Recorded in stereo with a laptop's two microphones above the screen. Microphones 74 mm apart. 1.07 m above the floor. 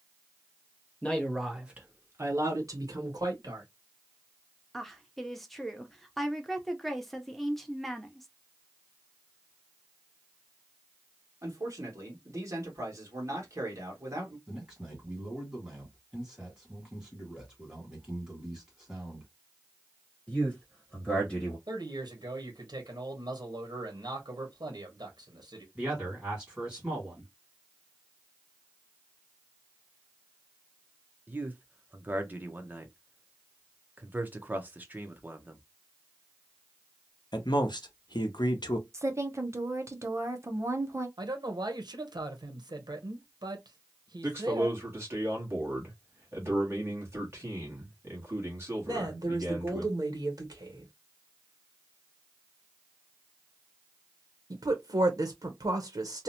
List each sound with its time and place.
1.0 s a man speaking: 20° left (ahead or behind), 0.6 m; by 3.7 s 60° right (ahead or behind), 1.3 m
4.7 s a woman speaking: 5° left (ahead or behind), 0.6 m
11.4 s a man speaking: 40° right (ahead or behind), 1.3 m
14.5 s a man speaking: 10° right (ahead or behind), 1.6 m
20.3 s a man speaking: 5° left (ahead or behind), 1.2 m
21.7 s a man speaking: 70° right (ahead or behind), 1.1 m
25.8 s a man speaking: 15° right (ahead or behind), 1.7 m
31.3 s a man speaking: 25° right (ahead or behind), 0.6 m
37.3 s a man speaking: 85° left, 0.6 m
38.9 s a woman speaking: 40° right (ahead or behind), 0.5 m
41.2 s a man speaking: 75° right (ahead or behind), 0.8 m
44.2 s a man speaking: 35° right (ahead or behind), 1.1 m
48.9 s a woman speaking: 55° right (ahead or behind), 1.3 m
54.5 s a woman speaking: 65° right (ahead or behind), 0.6 m